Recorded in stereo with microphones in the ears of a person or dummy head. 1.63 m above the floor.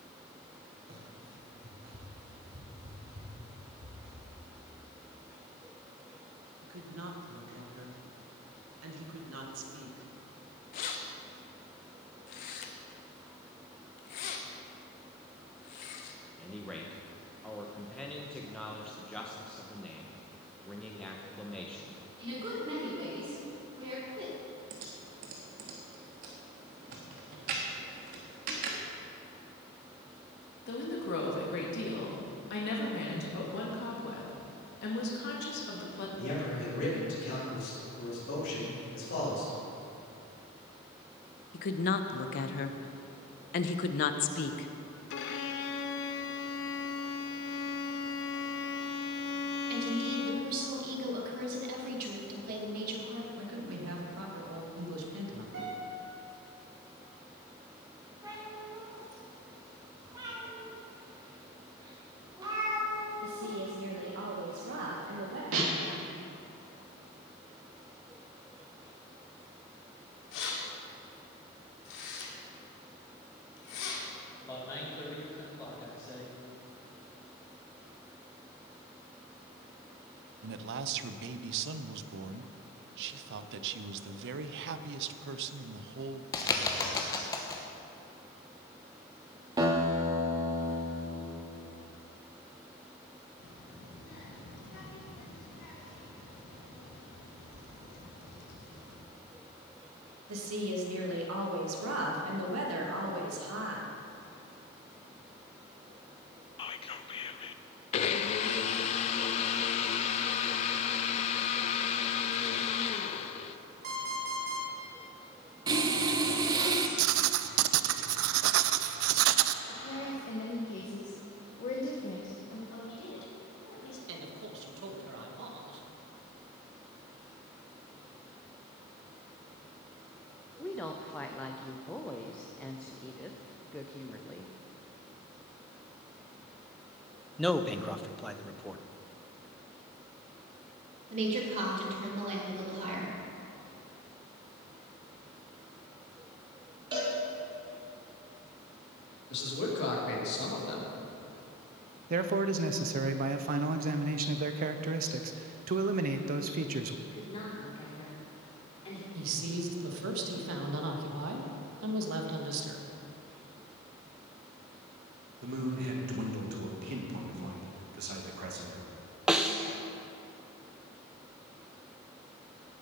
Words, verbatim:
He could not look at her, and he could not speak. At any rate, our companions acknowledged the justice of the name, ringing acclamation. In a good many ways, we're quit. Though in the grove a great deal, I never managed but one cobweb, and was conscious of the blood. The Emperor had written to Count Rozbochin as follows. He could not look at her, and he could not speak. And indeed, the personal ego occurs in every drift and play the major part. Why couldn't we have a proper old English pentagram? The sea is nearly always rough, and the weather. About nine thirty o'clock, I'd say. When at last her baby son was born, she thought that she was the very happiest person in the whole world. The sea is nearly always rough, and the weather always hot. We don't quite like you boys, answered Edith, good-humoredly. No, Bancroft, replied the reporter. The major coughed and turned the lamp a little higher. Missus Woodcock made some of them. Therefore, it is necessary, by a final examination of their characteristics, to eliminate those features. He seized the first he found unoccupied and was left undisturbed. The moon had dwindled to a pinpoint of light beside the crescent.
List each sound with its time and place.
0.9 s running footsteps: 40° right (ahead or behind), 4.5 m; by 4.3 s 75° right (ahead or behind), 6 m
6.6 s a woman speaking: 85° right, 2 m
10.7 s keys jangling: 45° left (ahead or behind), 0.9 m
16.4 s a man speaking: 5° left (ahead or behind), 1.1 m
22.2 s a woman speaking: 25° right (ahead or behind), 4.5 m
24.7 s typing on a keyboard: 35° right (ahead or behind), 1.2 m
30.7 s a woman speaking: 60° left (ahead or behind), 2.5 m
36.2 s a man speaking: 70° left (ahead or behind), 4 m
41.5 s a woman speaking: 55° left (ahead or behind), 0.9 m
45.1 s a violin: 70° left (ahead or behind), 0.8 m
49.7 s a woman speaking: 50° right (ahead or behind), 2.5 m
53.4 s a man speaking: 80° right, 2.5 m
55.5 s a guitar: 70° right (ahead or behind), 4.5 m
58.2 s a cat meowing: 20° right (ahead or behind), 2.5 m
63.2 s a woman speaking: 65° right (ahead or behind), 1.7 m
65.5 s a snare drum: 85° right, 4 m
70.3 s keys jangling: 70° left (ahead or behind), 2.5 m
74.4 s a man speaking: 20° left (ahead or behind), 2.5 m
80.4 s a man speaking: 70° right (ahead or behind), 0.8 m
86.3 s a bird: 20° left (ahead or behind), 1.2 m
89.6 s a guitar: 20° right (ahead or behind), 2.5 m
93.4 s a child speaking: 70° left (ahead or behind), 4 m
100.3 s a woman speaking: 90° right, 2.5 m
106.6 s whispering: 30° left (ahead or behind), 0.6 m
107.9 s a blender: 40° left (ahead or behind), 0.7 m
113.8 s an alarm clock: 45° right (ahead or behind), 2.5 m
115.7 s sawing: 20° right (ahead or behind), 1.0 m
117.0 s writing: 80° right, 0.6 m
119.7 s a woman speaking: 40° left (ahead or behind), 1.2 m
122.7 s a woman speaking: 75° left (ahead or behind), 4.5 m
124.1 s a man speaking: 70° right (ahead or behind), 2 m
130.6 s a woman speaking: 10° left (ahead or behind), 0.7 m
137.4 s a man speaking: 5° left (ahead or behind), 0.7 m
141.1 s a woman speaking: 40° right (ahead or behind), 3 m
146.9 s a cowbell: 25° right (ahead or behind), 4 m
149.3 s a man speaking: 65° left (ahead or behind), 3 m
152.1 s a man speaking: 45° right (ahead or behind), 0.8 m
157.1 s a woman speaking: 35° left (ahead or behind), 3.5 m
159.2 s a man speaking: 75° right (ahead or behind), 1.8 m
165.4 s a man speaking: 55° right (ahead or behind), 2 m
169.3 s a snare drum: 5° right (ahead or behind), 0.8 m